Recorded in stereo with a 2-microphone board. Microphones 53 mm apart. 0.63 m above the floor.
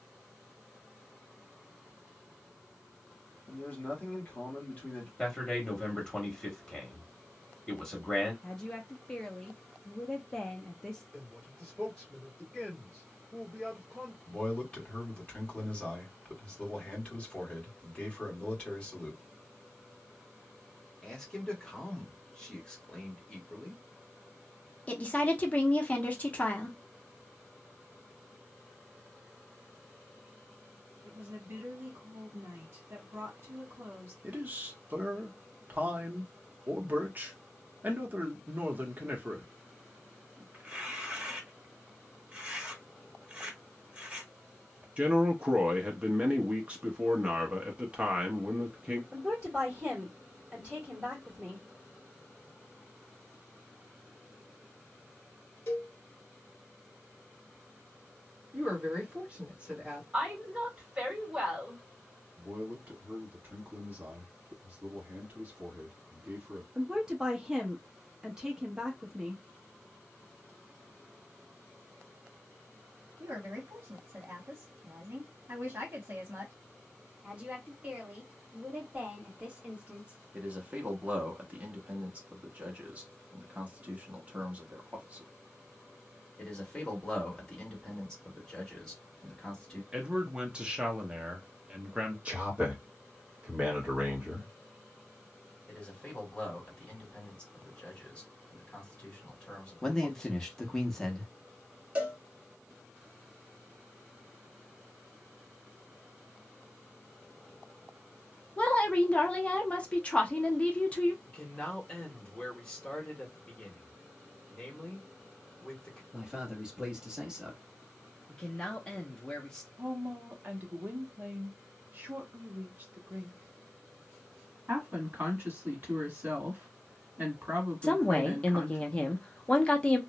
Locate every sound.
3.5 s a man speaking: 30° left (ahead or behind), 1.3 m
5.2 s a man speaking: 15° left (ahead or behind), 0.9 m
8.4 s a woman speaking: 10° left (ahead or behind), 0.5 m
11.1 s a man speaking: 5° right (ahead or behind), 1.7 m
14.2 s a man speaking: 25° left (ahead or behind), 1.6 m
21.0 s a man speaking: 15° left (ahead or behind), 1.3 m
24.9 s a woman speaking: 30° left (ahead or behind), 0.7 m
31.0 s a woman speaking: 50° right (ahead or behind), 1.1 m
34.2 s a man speaking: 35° right (ahead or behind), 0.8 m
40.5 s tearing paper: 25° right (ahead or behind), 0.7 m
45.0 s a man speaking: 25° right (ahead or behind), 0.5 m
49.1 s a woman speaking: 20° right (ahead or behind), 1.3 m
55.7 s a cowbell: 45° left (ahead or behind), 0.9 m
58.5 s a woman speaking: 25° right (ahead or behind), 2.0 m
60.1 s a woman speaking: 20° right (ahead or behind), 1.7 m
62.4 s a man speaking: 30° right (ahead or behind), 1.5 m
66.8 s a woman speaking: 15° right (ahead or behind), 0.6 m
73.2 s a woman speaking: 45° right (ahead or behind), 1.1 m
77.2 s a woman speaking: 25° right (ahead or behind), 1.5 m
80.3 s a man speaking: 30° right (ahead or behind), 0.8 m
86.4 s a man speaking: 10° left (ahead or behind), 1.6 m
89.9 s a man speaking: 20° right (ahead or behind), 0.7 m
92.2 s a man speaking: 25° right (ahead or behind), 1.3 m
95.7 s a man speaking: 20° left (ahead or behind), 1.7 m
99.8 s a man speaking: 10° left (ahead or behind), 0.6 m
102.0 s a cowbell: 30° right (ahead or behind), 1.8 m
108.6 s a woman speaking: 25° left (ahead or behind), 0.6 m
111.2 s a man speaking: 15° left (ahead or behind), 1.2 m
116.1 s a man speaking: 15° right (ahead or behind), 1.2 m
118.3 s a man speaking: 15° left (ahead or behind), 0.6 m
119.8 s a woman speaking: 40° right (ahead or behind), 0.8 m
124.7 s a woman speaking: 35° right (ahead or behind), 1.4 m
127.8 s a woman speaking: 20° left (ahead or behind), 0.6 m